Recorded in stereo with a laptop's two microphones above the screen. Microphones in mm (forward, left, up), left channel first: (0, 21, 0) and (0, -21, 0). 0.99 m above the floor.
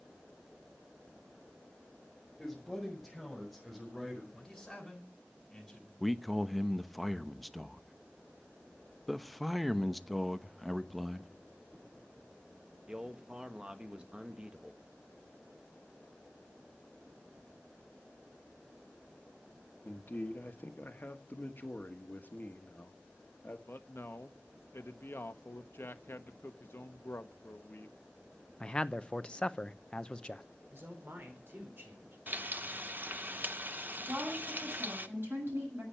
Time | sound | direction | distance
2.4 | a man speaking | 10° left (ahead or behind) | 7.5 m
4.3 | a man speaking | 10° left (ahead or behind) | 7.5 m
6.0 | a man speaking | centre (ahead or behind) | 0.8 m
12.9 | a man speaking | 25° right (ahead or behind) | 1.5 m
19.9 | a man speaking | 50° left (ahead or behind) | 1.2 m
23.7 | a man speaking | 70° left (ahead or behind) | 1.0 m
28.6 | a man speaking | 25° left (ahead or behind) | 0.6 m
30.7 | a man speaking | 65° right (ahead or behind) | 4 m
32.3 | frying | 50° right (ahead or behind) | 0.6 m
34.1 | a woman speaking | 65° right (ahead or behind) | 7.5 m